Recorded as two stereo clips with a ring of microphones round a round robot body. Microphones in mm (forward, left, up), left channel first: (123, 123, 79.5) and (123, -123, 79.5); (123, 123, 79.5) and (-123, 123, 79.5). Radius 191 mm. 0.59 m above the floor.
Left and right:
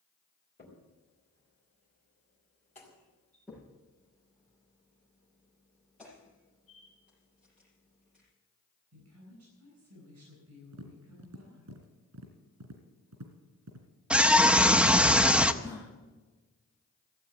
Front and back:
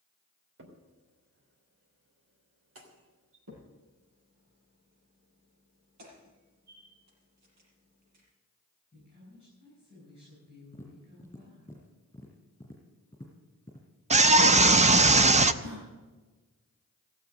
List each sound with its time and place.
0.6 s a crack: 155° left, 3 m
3.5 s a crack: 175° left, 6 m
8.9 s a woman speaking: 105° right, 8 m
10.7 s tapping: 80° right, 3 m
14.1 s a scream: 170° right, 0.7 m
15.6 s a gasp: 175° right, 3.5 m